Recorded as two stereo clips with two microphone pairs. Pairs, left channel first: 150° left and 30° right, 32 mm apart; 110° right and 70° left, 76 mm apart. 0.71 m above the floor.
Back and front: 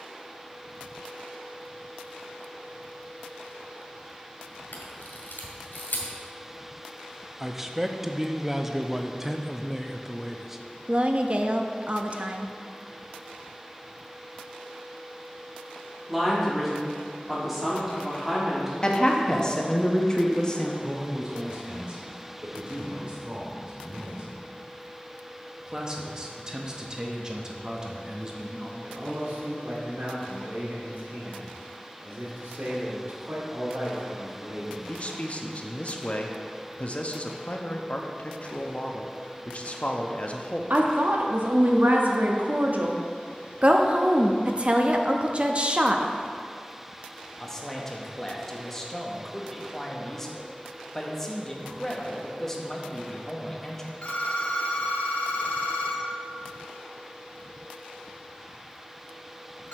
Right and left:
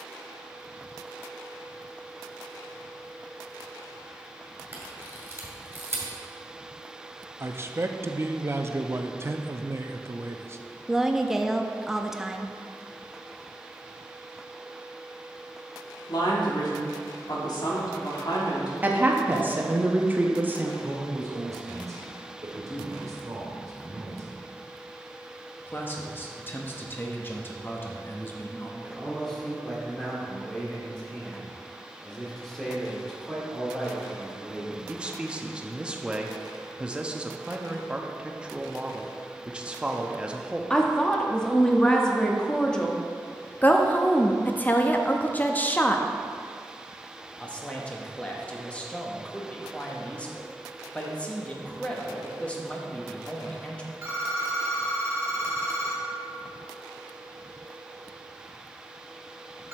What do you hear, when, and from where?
4.7 s a camera shutter: 135° left, 2.0 m
7.4 s a man speaking: 50° left, 0.5 m
10.9 s a woman speaking: 10° right, 0.5 m
16.1 s a woman speaking: 110° right, 1.5 m
18.8 s a woman speaking: 115° left, 0.9 m
20.8 s a man speaking: 25° left, 2.5 m
25.7 s a man speaking: 85° right, 0.8 m
28.8 s a man speaking: 25° right, 2 m
34.9 s a man speaking: 145° left, 0.7 m
40.7 s a woman speaking: 35° right, 0.9 m
43.6 s a woman speaking: 60° right, 0.6 m
47.4 s a man speaking: 155° right, 0.9 m
54.0 s a phone ringing: 130° left, 1.5 m